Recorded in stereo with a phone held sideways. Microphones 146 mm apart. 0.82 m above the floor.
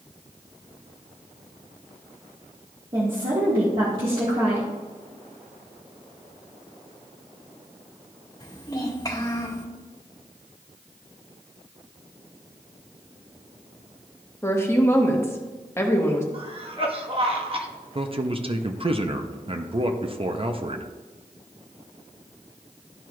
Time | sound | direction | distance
2.9 | a woman speaking | 35° right (ahead or behind) | 1.6 m
8.4 | a child speaking | 25° left (ahead or behind) | 1.8 m
14.4 | a woman speaking | 15° left (ahead or behind) | 1.2 m
16.3 | a cough | 40° right (ahead or behind) | 1.2 m
17.9 | a man speaking | 40° right (ahead or behind) | 0.6 m